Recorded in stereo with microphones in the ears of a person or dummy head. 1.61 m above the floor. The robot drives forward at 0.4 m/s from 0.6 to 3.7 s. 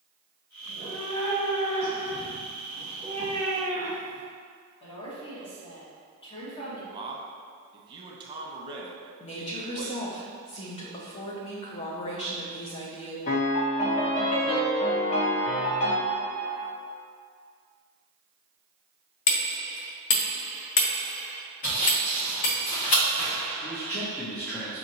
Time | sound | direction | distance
0.6 | a cat meowing | 50° right (ahead or behind) | 1.7 m
4.8 | a woman speaking | 25° left (ahead or behind) | 1.4 m
6.9 | a man speaking | 25° right (ahead or behind) | 0.6 m
9.2 | a woman speaking | 30° left (ahead or behind) | 0.6 m
13.3 | a piano | 35° left (ahead or behind) | 0.7 m
19.3 | hammering | 60° left (ahead or behind) | 1.1 m
21.6 | sawing | 45° left (ahead or behind) | 1.3 m
23.6 | a man speaking | 5° left (ahead or behind) | 0.7 m